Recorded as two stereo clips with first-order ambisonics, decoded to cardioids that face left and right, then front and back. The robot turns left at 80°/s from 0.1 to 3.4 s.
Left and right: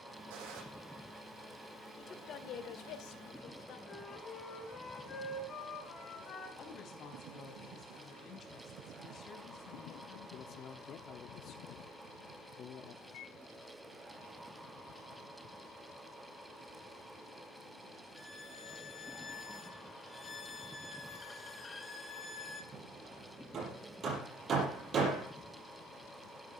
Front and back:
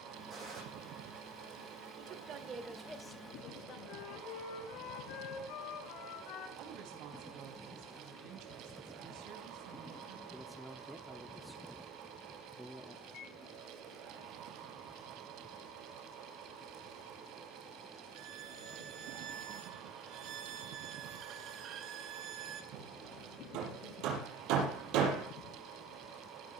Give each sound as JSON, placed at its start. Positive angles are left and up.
{"t": 0.3, "sound": "a gunshot", "azimuth_deg": -110, "distance_m": 9.5}
{"t": 2.0, "sound": "a woman speaking", "azimuth_deg": 165, "distance_m": 2.5}
{"t": 3.9, "sound": "a flute", "azimuth_deg": 25, "distance_m": 3.0}
{"t": 6.6, "sound": "a woman speaking", "azimuth_deg": 145, "distance_m": 4.0}
{"t": 10.3, "sound": "a man speaking", "azimuth_deg": 95, "distance_m": 0.8}
{"t": 13.1, "sound": "a microwave", "azimuth_deg": 50, "distance_m": 4.0}
{"t": 18.1, "sound": "a violin", "azimuth_deg": 160, "distance_m": 1.5}
{"t": 22.7, "sound": "hammering", "azimuth_deg": -150, "distance_m": 6.0}